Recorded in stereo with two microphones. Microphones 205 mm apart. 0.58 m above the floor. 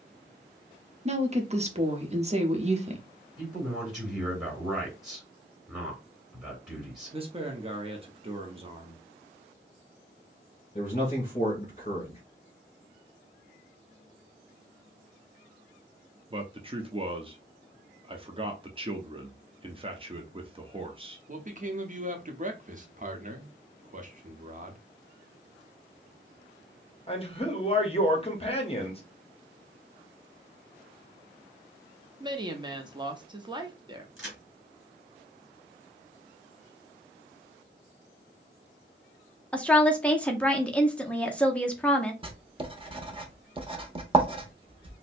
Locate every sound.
1.1 s a woman speaking: 30° right (ahead or behind), 0.9 m
3.4 s a man speaking: 5° right (ahead or behind), 2.5 m
7.1 s a man speaking: 30° right (ahead or behind), 0.6 m
10.8 s a man speaking: 35° left (ahead or behind), 1.9 m
16.3 s a man speaking: 25° right (ahead or behind), 0.6 m
21.3 s a man speaking: 40° right (ahead or behind), 0.8 m
27.1 s a man speaking: 30° left (ahead or behind), 0.9 m
32.2 s a woman speaking: 20° right (ahead or behind), 0.6 m
34.2 s a crack: 5° right (ahead or behind), 2.5 m
39.5 s a woman speaking: 5° left (ahead or behind), 0.6 m
42.2 s writing: 25° right (ahead or behind), 0.8 m